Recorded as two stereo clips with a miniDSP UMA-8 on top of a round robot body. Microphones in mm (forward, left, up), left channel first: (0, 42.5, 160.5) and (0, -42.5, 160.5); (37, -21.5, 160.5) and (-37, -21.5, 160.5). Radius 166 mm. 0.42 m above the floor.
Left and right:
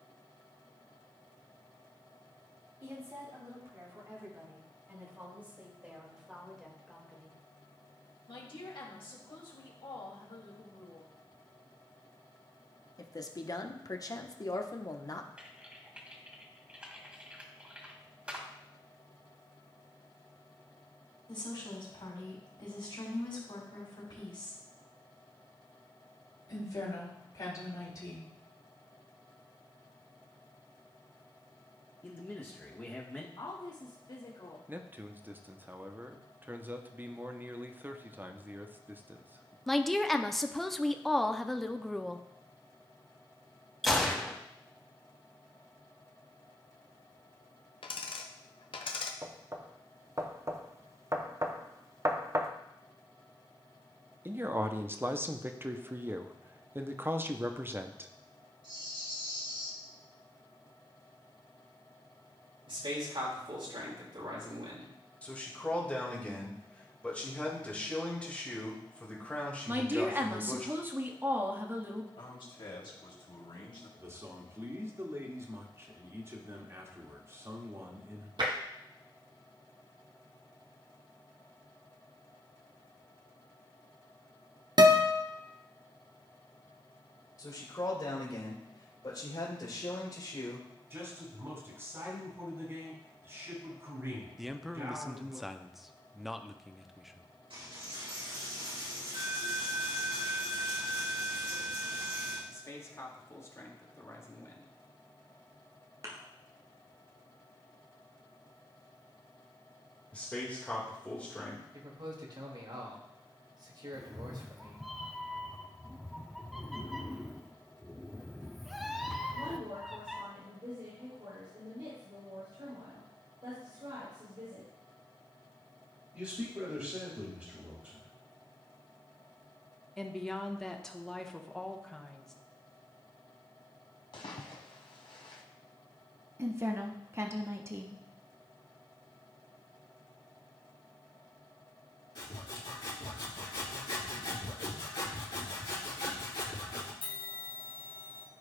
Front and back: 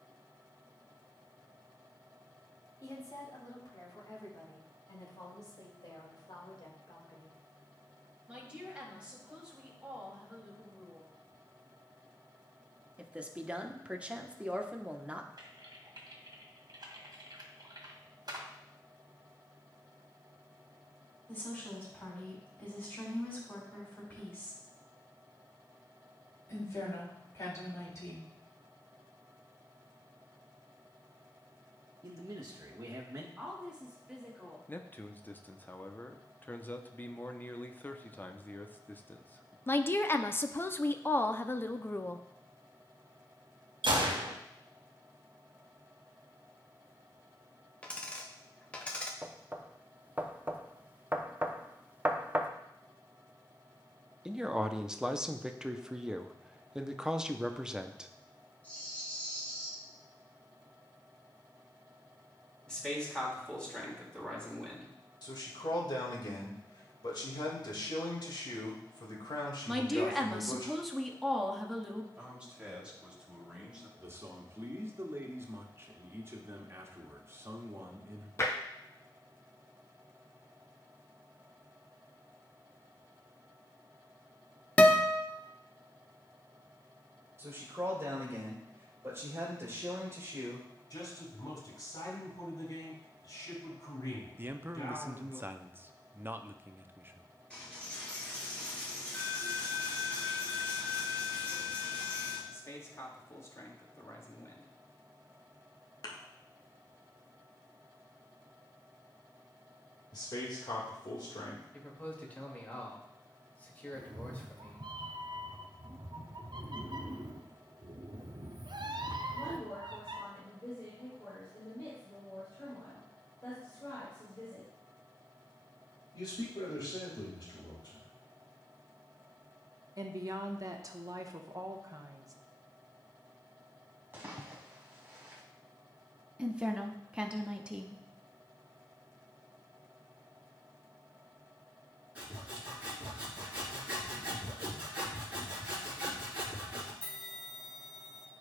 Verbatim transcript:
He had said a little prayer for everybody and had fallen asleep there on the flower-decked balcony. My dear Emma, suppose we all have a little rule. If this be done, perchance the orphan will not. The Socialist Party is a strenuous worker for peace. Inferno, Canto nineteen. In the ministry, we have many. All this is physical. Neptune's distance, however, turns out to be more nearly thirty times the Earth's distance. My dear Emma, suppose we all have a little gruel. In your audience lies some victory for you, in the cause you represent. His face caught the full strength of the rising wind. So she crawled down again, but she hadn't a shilling to shew for the crown she My dear Emma, suppose we all have a little... Tom's task was to arrange the... The song pleased the ladies much, and each of them afterwards sung one in... So she crawled down again, but she hadn't a shilling to shew. Just as the most exciting point of the game, the ship would careen. The Emperor down listened in silence, not looking at Michel. His face caught the full strength of the rising wind. His face caught the full strength. He proposed to tell me all, secure a divorce from me. One war correspondent who visited headquarters in the midst of the war's turmoil thus describes his visit. You speak rather sadly, Mister Wilson. And beyond that to life of all kinds. Inferno, Canto nineteen.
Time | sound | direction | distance
2.8 | a woman speaking | 40° right | 4.5 m
8.3 | a woman speaking | 105° left | 3 m
13.0 | a man speaking | 110° left | 1.1 m
15.4 | typing on a keyboard | 165° right | 1.7 m
21.3 | a woman speaking | 70° left | 4.5 m
26.5 | a woman speaking | 45° left | 3 m
32.0 | a man speaking | 150° left | 1.5 m
33.4 | a woman speaking | 100° left | 2 m
34.7 | a man speaking | 45° right | 1.0 m
39.7 | a woman speaking | 5° left | 0.8 m
43.8 | a gunshot | 175° left | 1.2 m
47.8 | a dropped coin | 75° left | 0.7 m
49.2 | knocking | 125° right | 1.0 m
54.2 | a man speaking | 110° right | 0.9 m
58.6 | a rattle | 70° right | 4.5 m
62.7 | a man speaking | 80° right | 3.5 m
65.2 | a man speaking | 15° left | 2 m
69.7 | a woman speaking | 90° right | 1.4 m
72.2 | a man speaking | 105° left | 3 m
74.0 | a man speaking | 140° right | 1.8 m
78.4 | tapping | 55° right | 0.9 m
84.8 | a guitar | 70° right | 1.0 m
87.4 | a man speaking | 125° left | 3.5 m
90.9 | a man speaking | 30° right | 4.5 m
94.4 | a man speaking | 175° right | 0.8 m
97.5 | a dropped coin | 75° right | 4 m
102.5 | a man speaking | 40° left | 2 m
106.0 | a thud | 35° right | 0.9 m
110.1 | a man speaking | 15° left | 1.9 m
111.7 | a man speaking | 65° right | 2.5 m
113.9 | a cat meowing | straight behind | 0.7 m
119.3 | a woman speaking | 60° right | 4 m
126.1 | a man speaking | 25° right | 3.5 m
130.0 | a woman speaking | 170° left | 1.3 m
134.1 | a splash | 115° left | 1.2 m
136.4 | a woman speaking | 115° right | 1.1 m
142.2 | sawing | 110° left | 3.5 m
147.0 | a bell | 75° left | 1.7 m